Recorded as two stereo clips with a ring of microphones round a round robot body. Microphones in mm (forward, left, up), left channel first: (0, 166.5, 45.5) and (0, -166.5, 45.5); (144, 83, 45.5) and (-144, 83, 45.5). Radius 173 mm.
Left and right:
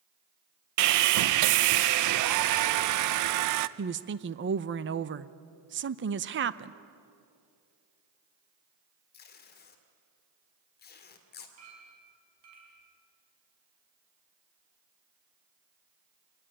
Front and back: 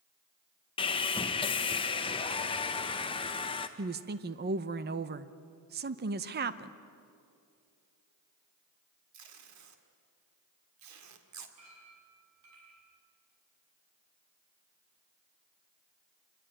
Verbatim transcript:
He was thinking over and over, something has happened.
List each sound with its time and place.
0.8 s sawing: 70° right, 0.7 m
3.8 s a woman speaking: 135° right, 0.8 m
9.1 s tape being pulled: 155° left, 2 m
11.6 s a clink: 135° right, 6.5 m